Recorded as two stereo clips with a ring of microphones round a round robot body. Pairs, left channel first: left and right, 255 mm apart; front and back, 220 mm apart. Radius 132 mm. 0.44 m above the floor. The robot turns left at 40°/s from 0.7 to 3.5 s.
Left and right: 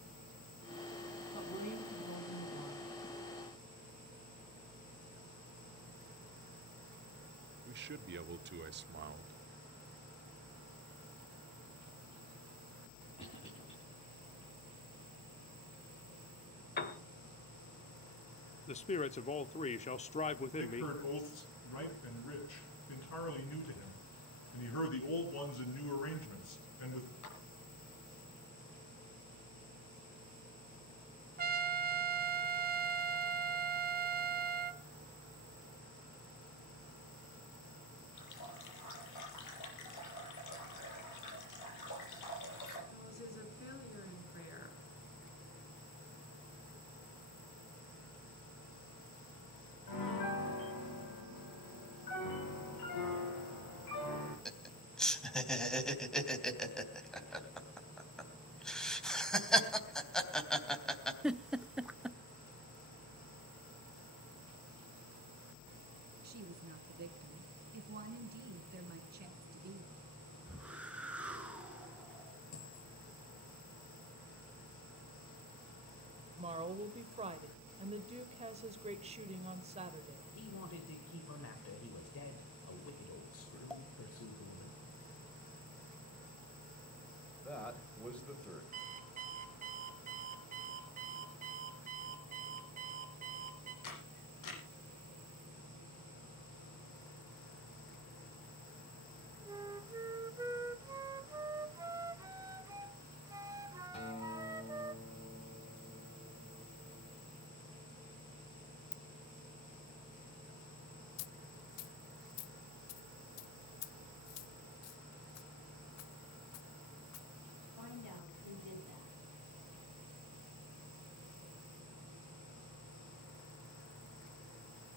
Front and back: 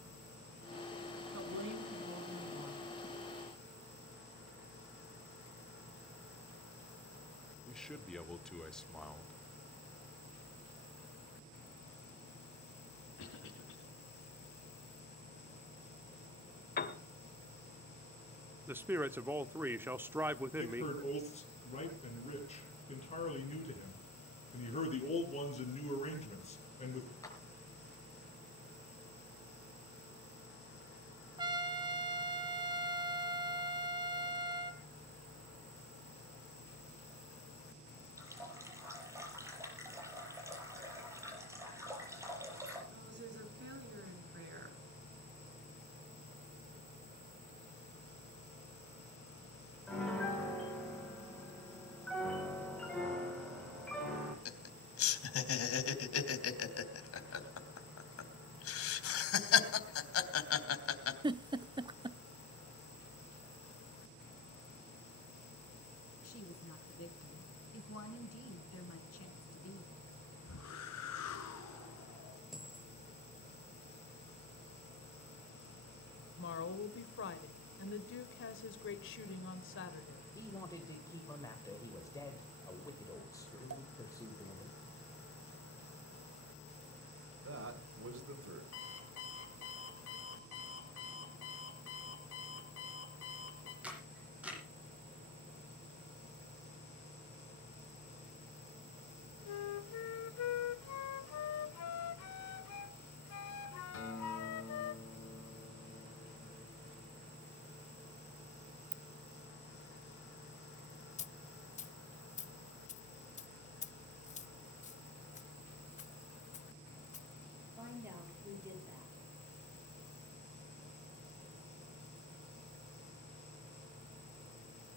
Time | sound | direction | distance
1.3 | a woman speaking | 160° left | 4.5 m
7.7 | a man speaking | 85° right | 0.9 m
13.2 | a cough | 25° left | 4 m
16.8 | a piano | 40° left | 2.5 m
18.7 | a man speaking | 110° left | 0.8 m
20.6 | a man speaking | 60° left | 7 m
27.2 | a clap | 75° left | 7 m
31.4 | a trumpet | 120° right | 1.5 m
38.2 | a running tap | 105° left | 7.5 m
42.9 | a woman speaking | 140° left | 5 m
49.9 | a piano | 85° left | 9.5 m
54.5 | laughter | 5° left | 3.5 m
61.2 | a giggle | 170° right | 0.6 m
66.2 | a woman speaking | 35° right | 4 m
70.5 | a whoosh | 5° right | 2.5 m
72.5 | a dropped coin | 90° left | 5.5 m
76.4 | a woman speaking | 25° right | 1.5 m
80.3 | a man speaking | 75° left | 2.5 m
83.7 | a pop | 175° left | 1.3 m
87.4 | a man speaking | 175° left | 2.5 m
88.7 | an alarm clock | 30° right | 3.5 m
93.8 | a camera shutter | 95° left | 9 m
99.5 | a flute | 10° right | 0.7 m
103.9 | a guitar | 25° left | 4.5 m
108.9 | a ringtone | 170° left | 0.7 m
111.2 | a dropped coin | 60° left | 0.7 m
117.8 | a woman speaking | 100° left | 9 m